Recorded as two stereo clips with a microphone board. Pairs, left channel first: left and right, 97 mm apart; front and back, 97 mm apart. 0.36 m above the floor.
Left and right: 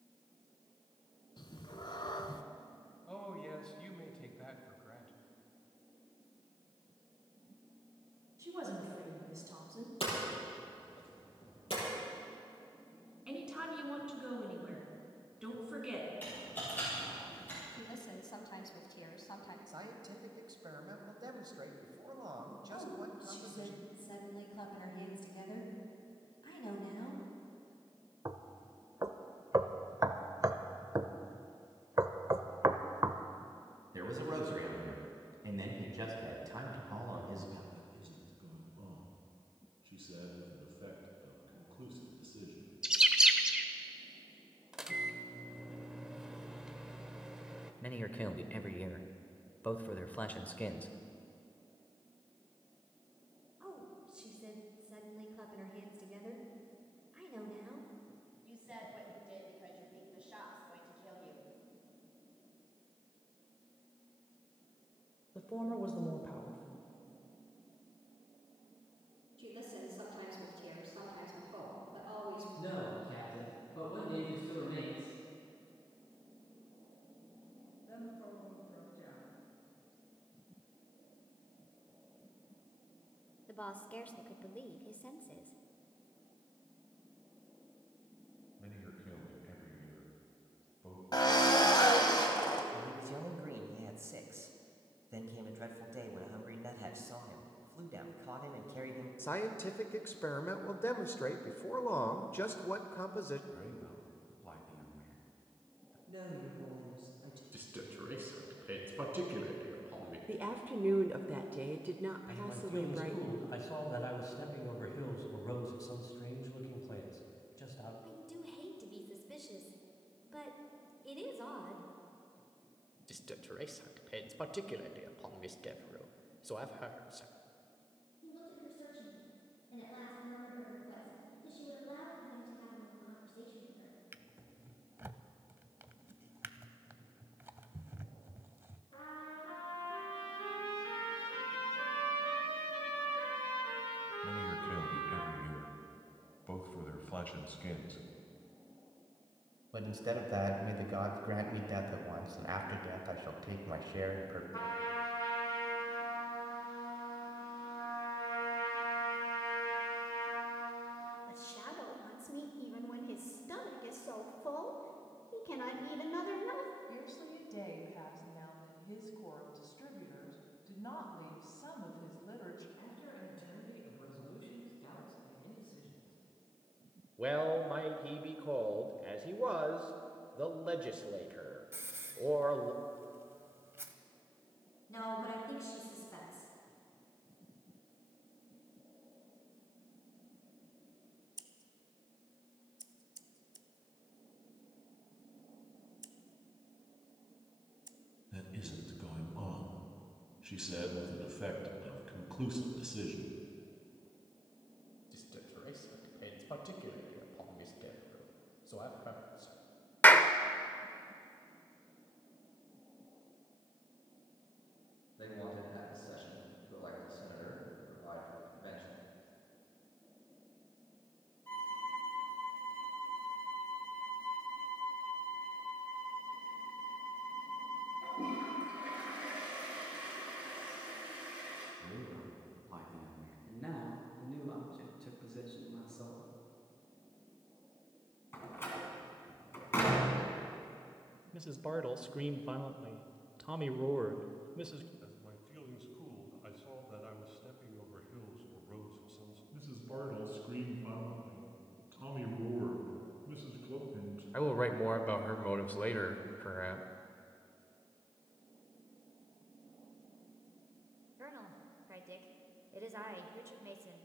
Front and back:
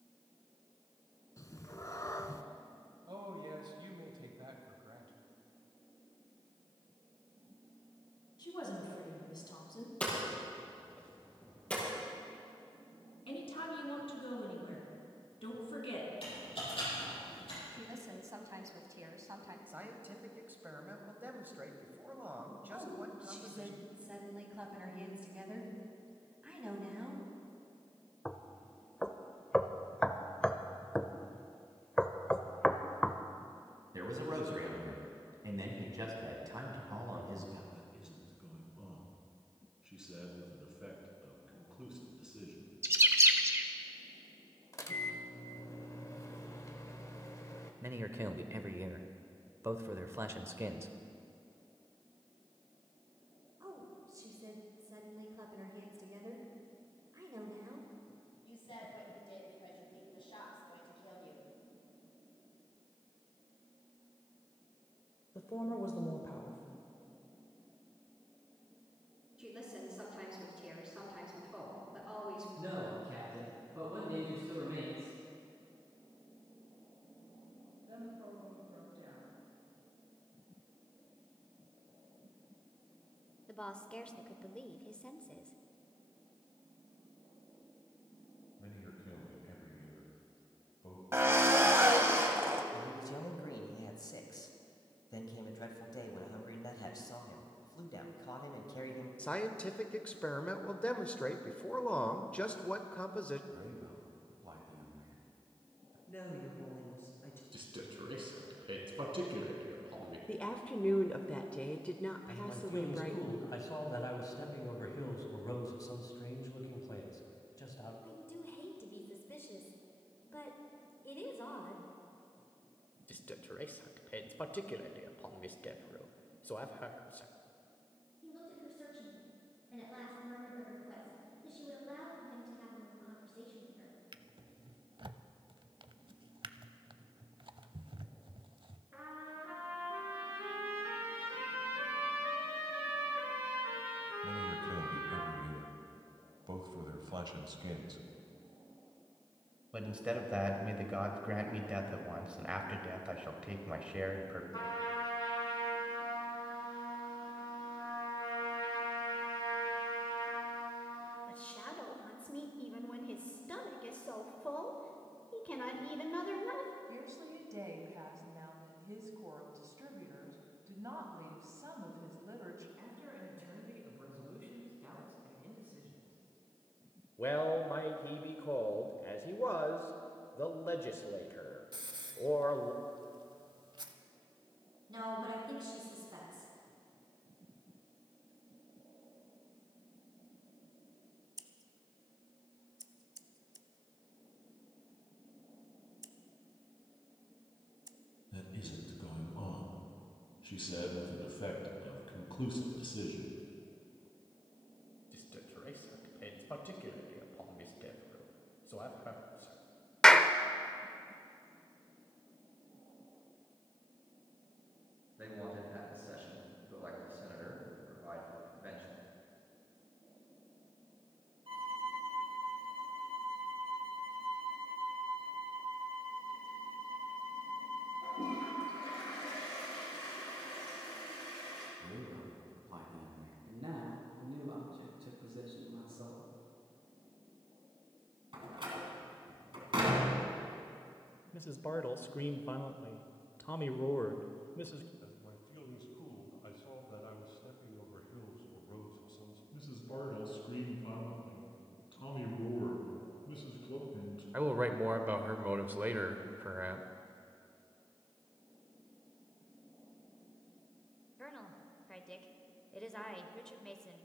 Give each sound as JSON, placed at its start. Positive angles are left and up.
{"t": 1.4, "sound": "a cat meowing", "azimuth_deg": 55, "distance_m": 0.8}
{"t": 3.1, "sound": "a man speaking", "azimuth_deg": 170, "distance_m": 1.9}
{"t": 8.4, "sound": "a woman speaking", "azimuth_deg": -35, "distance_m": 3.5}
{"t": 10.0, "sound": "hammering", "azimuth_deg": 75, "distance_m": 6.0}
{"t": 13.3, "sound": "a woman speaking", "azimuth_deg": -10, "distance_m": 3.5}
{"t": 16.2, "sound": "typing on a keyboard", "azimuth_deg": 20, "distance_m": 7.0}
{"t": 17.7, "sound": "a woman speaking", "azimuth_deg": 125, "distance_m": 1.9}
{"t": 19.7, "sound": "a man speaking", "azimuth_deg": -115, "distance_m": 1.8}
{"t": 22.7, "sound": "a woman speaking", "azimuth_deg": 105, "distance_m": 3.0}
{"t": 28.2, "sound": "knocking", "azimuth_deg": -75, "distance_m": 0.7}
{"t": 33.9, "sound": "a man speaking", "azimuth_deg": -135, "distance_m": 2.5}
{"t": 37.7, "sound": "a man speaking", "azimuth_deg": -100, "distance_m": 4.0}
{"t": 42.8, "sound": "a bird", "azimuth_deg": -165, "distance_m": 0.9}
{"t": 44.7, "sound": "a microwave", "azimuth_deg": -10, "distance_m": 1.0}
{"t": 47.8, "sound": "a man speaking", "azimuth_deg": 150, "distance_m": 0.9}
{"t": 53.6, "sound": "a woman speaking", "azimuth_deg": -165, "distance_m": 1.6}
{"t": 58.4, "sound": "a woman speaking", "azimuth_deg": -15, "distance_m": 3.0}
{"t": 65.3, "sound": "a woman speaking", "azimuth_deg": 25, "distance_m": 1.2}
{"t": 69.4, "sound": "a woman speaking", "azimuth_deg": -95, "distance_m": 4.5}
{"t": 72.6, "sound": "a man speaking", "azimuth_deg": 125, "distance_m": 4.0}
{"t": 77.9, "sound": "a woman speaking", "azimuth_deg": 150, "distance_m": 6.0}
{"t": 83.5, "sound": "a woman speaking", "azimuth_deg": 55, "distance_m": 0.8}
{"t": 88.6, "sound": "a man speaking", "azimuth_deg": 20, "distance_m": 2.0}
{"t": 91.1, "sound": "a drill", "azimuth_deg": 120, "distance_m": 1.5}
{"t": 92.7, "sound": "a man speaking", "azimuth_deg": -35, "distance_m": 1.7}
{"t": 99.2, "sound": "a man speaking", "azimuth_deg": 60, "distance_m": 0.8}
{"t": 103.5, "sound": "a man speaking", "azimuth_deg": 160, "distance_m": 2.5}
{"t": 106.1, "sound": "a woman speaking", "azimuth_deg": -65, "distance_m": 4.5}
{"t": 107.5, "sound": "a man speaking", "azimuth_deg": -155, "distance_m": 3.0}
{"t": 110.3, "sound": "a woman speaking", "azimuth_deg": -55, "distance_m": 0.8}
{"t": 112.3, "sound": "a man speaking", "azimuth_deg": 45, "distance_m": 2.5}
{"t": 118.0, "sound": "a woman speaking", "azimuth_deg": 0, "distance_m": 1.5}
{"t": 123.1, "sound": "a man speaking", "azimuth_deg": 5, "distance_m": 0.9}
{"t": 128.2, "sound": "a woman speaking", "azimuth_deg": 95, "distance_m": 5.0}
{"t": 134.1, "sound": "a drawer", "azimuth_deg": -155, "distance_m": 0.5}
{"t": 138.9, "sound": "a trumpet", "azimuth_deg": 115, "distance_m": 4.0}
{"t": 144.2, "sound": "a man speaking", "azimuth_deg": 160, "distance_m": 1.6}
{"t": 149.7, "sound": "a man speaking", "azimuth_deg": -105, "distance_m": 1.7}
{"t": 154.5, "sound": "a trumpet", "azimuth_deg": 40, "distance_m": 3.0}
{"t": 161.3, "sound": "a woman speaking", "azimuth_deg": 60, "distance_m": 1.2}
{"t": 166.9, "sound": "a woman speaking", "azimuth_deg": 130, "distance_m": 2.5}
{"t": 172.8, "sound": "a man speaking", "azimuth_deg": 110, "distance_m": 3.0}
{"t": 177.2, "sound": "a man speaking", "azimuth_deg": -25, "distance_m": 0.9}
{"t": 181.7, "sound": "a hiss", "azimuth_deg": -150, "distance_m": 0.9}
{"t": 184.9, "sound": "a woman speaking", "azimuth_deg": 145, "distance_m": 4.5}
{"t": 191.4, "sound": "scissors", "azimuth_deg": -135, "distance_m": 0.6}
{"t": 198.3, "sound": "a man speaking", "azimuth_deg": -10, "distance_m": 3.0}
{"t": 205.1, "sound": "a man speaking", "azimuth_deg": 65, "distance_m": 1.4}
{"t": 210.0, "sound": "a clap", "azimuth_deg": 70, "distance_m": 0.7}
{"t": 215.2, "sound": "a man speaking", "azimuth_deg": 110, "distance_m": 5.0}
{"t": 221.5, "sound": "a violin", "azimuth_deg": 155, "distance_m": 3.5}
{"t": 228.0, "sound": "a toilet flushing", "azimuth_deg": -15, "distance_m": 5.5}
{"t": 231.8, "sound": "a man speaking", "azimuth_deg": -145, "distance_m": 3.5}
{"t": 233.5, "sound": "a man speaking", "azimuth_deg": 175, "distance_m": 5.5}
{"t": 238.3, "sound": "a door slam", "azimuth_deg": 155, "distance_m": 3.0}
{"t": 241.3, "sound": "a man speaking", "azimuth_deg": -20, "distance_m": 0.8}
{"t": 245.0, "sound": "a man speaking", "azimuth_deg": -5, "distance_m": 1.9}
{"t": 249.5, "sound": "a man speaking", "azimuth_deg": -25, "distance_m": 3.5}
{"t": 254.3, "sound": "a man speaking", "azimuth_deg": 140, "distance_m": 0.9}
{"t": 261.2, "sound": "a woman speaking", "azimuth_deg": -75, "distance_m": 1.2}